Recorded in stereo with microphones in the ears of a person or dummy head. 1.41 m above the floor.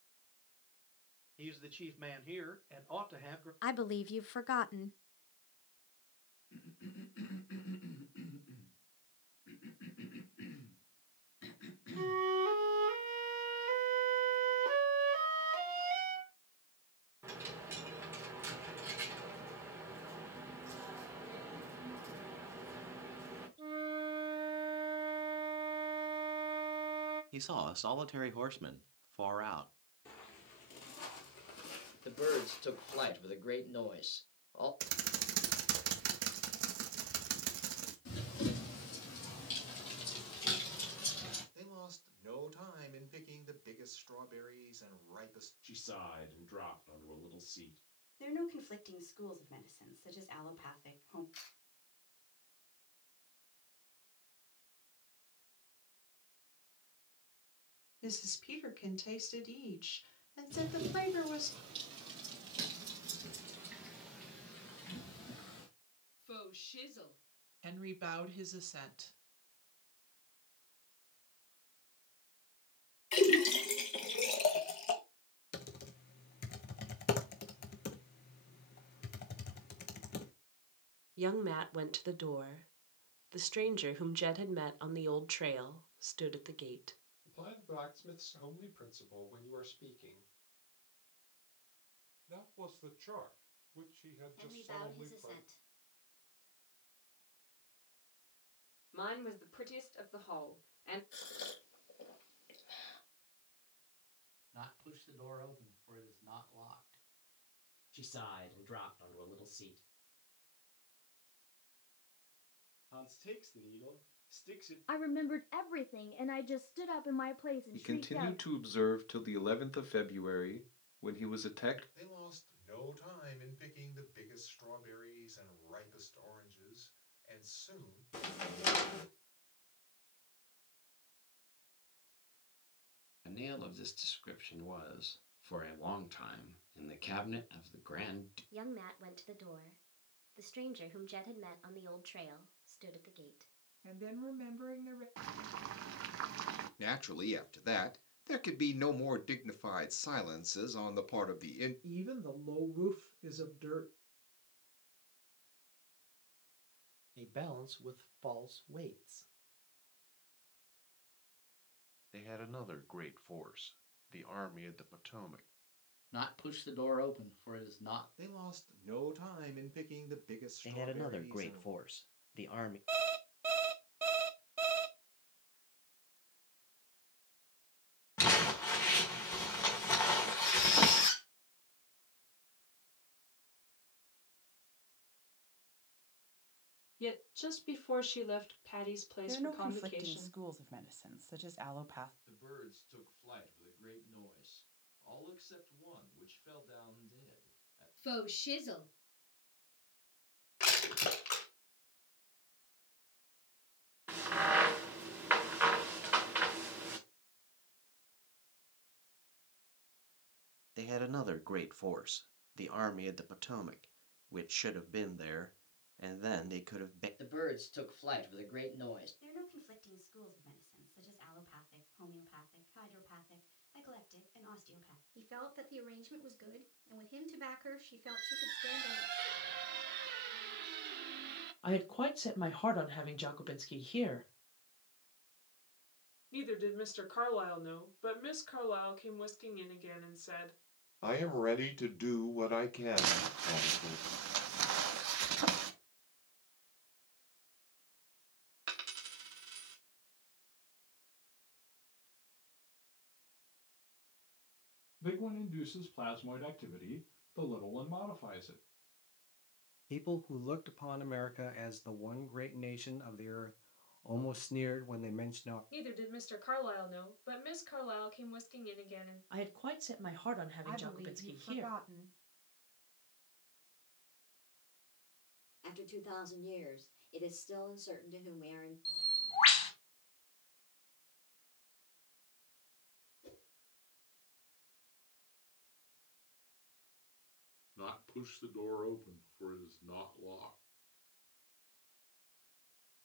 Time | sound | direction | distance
1.4 | a man speaking | 5° right (ahead or behind) | 1.7 m
3.6 | a woman speaking | 65° left (ahead or behind) | 0.5 m
6.5 | a cough | 70° left (ahead or behind) | 3 m
12.0 | a flute | 45° right (ahead or behind) | 1.1 m
17.2 | a dropped coin | 5° right (ahead or behind) | 1.3 m
23.6 | a flute | 20° right (ahead or behind) | 0.5 m
27.3 | a man speaking | 80° right | 0.9 m
30.1 | footsteps | 20° left (ahead or behind) | 1.4 m
32.0 | a man speaking | 70° left (ahead or behind) | 1.6 m
34.8 | typing on a keyboard | 60° right (ahead or behind) | 1.2 m
38.0 | running footsteps | 65° left (ahead or behind) | 3 m
41.5 | a man speaking | 80° right | 2 m
45.6 | a man speaking | 65° left (ahead or behind) | 2.5 m
48.2 | a woman speaking | 85° left | 4.5 m
51.3 | a camera shutter | 75° left (ahead or behind) | 3.5 m
58.0 | a woman speaking | 85° left | 3 m
60.5 | running footsteps | 35° right (ahead or behind) | 3 m
66.2 | a woman speaking | 85° left | 4 m
67.6 | a woman speaking | 80° right | 1.8 m
73.1 | a splash | 40° left (ahead or behind) | 1.1 m
75.5 | typing on a keyboard | 50° left (ahead or behind) | 0.8 m
81.2 | a woman speaking | 75° right (ahead or behind) | 1.2 m
87.2 | a man speaking | 80° left | 2.5 m
92.3 | a man speaking | 85° right | 1.8 m
94.4 | a woman speaking | 75° left (ahead or behind) | 4 m
98.9 | a woman speaking | 80° left | 4 m
101.1 | a gasp | 70° left (ahead or behind) | 4 m
104.5 | a man speaking | 45° right (ahead or behind) | 3 m
107.9 | a man speaking | 75° left (ahead or behind) | 3 m
112.9 | a man speaking | 75° left (ahead or behind) | 3.5 m
114.9 | a woman speaking | 55° left (ahead or behind) | 0.7 m
117.7 | a man speaking | 75° left (ahead or behind) | 1.3 m
122.0 | a man speaking | 75° left (ahead or behind) | 4.5 m
128.1 | a crack | 45° left (ahead or behind) | 1.8 m
133.2 | a man speaking | 60° left (ahead or behind) | 1.9 m
138.5 | a woman speaking | 50° right (ahead or behind) | 1.7 m
143.8 | a woman speaking | 80° right | 2 m
145.2 | boiling | 60° right (ahead or behind) | 0.6 m
146.8 | a man speaking | 80° left | 1.1 m
151.8 | a woman speaking | 65° right (ahead or behind) | 1.1 m
157.2 | a man speaking | 40° right (ahead or behind) | 1.2 m
162.1 | a man speaking | 10° left (ahead or behind) | 1.0 m
166.1 | a man speaking | 60° left (ahead or behind) | 2 m
168.2 | a man speaking | 80° right | 0.8 m
170.6 | a man speaking | 40° left (ahead or behind) | 0.7 m
172.9 | an alarm clock | 5° right (ahead or behind) | 0.8 m
178.2 | crumpling | 25° left (ahead or behind) | 1.7 m
180.4 | a squeak | 65° left (ahead or behind) | 3 m
187.0 | a woman speaking | 80° left | 4 m
189.3 | a woman speaking | 15° right (ahead or behind) | 0.8 m
192.3 | a man speaking | 85° left | 4.5 m
198.0 | a woman speaking | 70° left (ahead or behind) | 3.5 m
200.6 | crushing | 50° left (ahead or behind) | 3 m
204.1 | a crack | 5° right (ahead or behind) | 1.6 m
210.8 | a man speaking | 80° right | 0.8 m
217.2 | a man speaking | 75° left (ahead or behind) | 3.5 m
219.2 | a woman speaking | 75° left (ahead or behind) | 4.5 m
225.2 | a woman speaking | 55° right (ahead or behind) | 2.5 m
228.1 | a squeak | 50° right (ahead or behind) | 0.8 m
231.6 | a woman speaking | 30° left (ahead or behind) | 1.5 m
236.3 | a woman speaking | 85° left | 3.5 m
241.0 | a man speaking | 55° left (ahead or behind) | 1.7 m
243.0 | crumpling | 70° right (ahead or behind) | 1.1 m
248.7 | a dropped coin | 20° right (ahead or behind) | 1.0 m
255.0 | a man speaking | 70° left (ahead or behind) | 2.0 m
259.9 | a man speaking | 40° left (ahead or behind) | 0.6 m
265.7 | a woman speaking | 80° left | 3 m
269.3 | a woman speaking | 55° right (ahead or behind) | 1.5 m
270.6 | a woman speaking | 20° right (ahead or behind) | 1.7 m
275.6 | a woman speaking | 80° left | 4 m
278.9 | a bird | 40° left (ahead or behind) | 1.7 m
283.2 | a whoosh | 75° left (ahead or behind) | 3.5 m
287.8 | a man speaking | 75° left (ahead or behind) | 4 m